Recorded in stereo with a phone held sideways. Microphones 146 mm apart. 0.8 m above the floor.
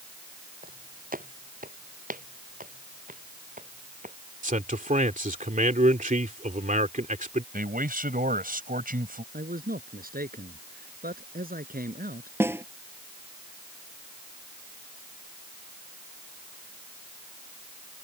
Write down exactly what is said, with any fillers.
Sent to France as Commander-in-Chief of American Expedition. They wasted o'er a scorching fl- I was not mistaken, but as I came out...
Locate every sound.
0.6 s footsteps: 75° right (ahead or behind); by 4.1 s 65° right (ahead or behind)
4.4 s a man speaking: 65° right (ahead or behind)
7.5 s a man speaking: 80° right
9.3 s a man speaking: 85° right
12.4 s a snare drum: 15° right (ahead or behind)